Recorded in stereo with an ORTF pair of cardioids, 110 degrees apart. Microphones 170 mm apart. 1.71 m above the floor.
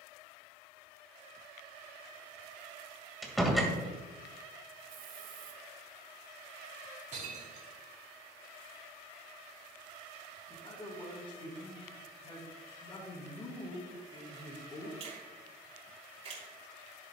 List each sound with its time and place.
3.2 s a door slam: straight ahead, 1.7 m
4.9 s a hiss: 55° right, 1.5 m
7.1 s breaking glass: 50° right, 2.5 m
10.5 s a man speaking: 30° left, 3.5 m
15.0 s a finger snap: 35° right, 3.5 m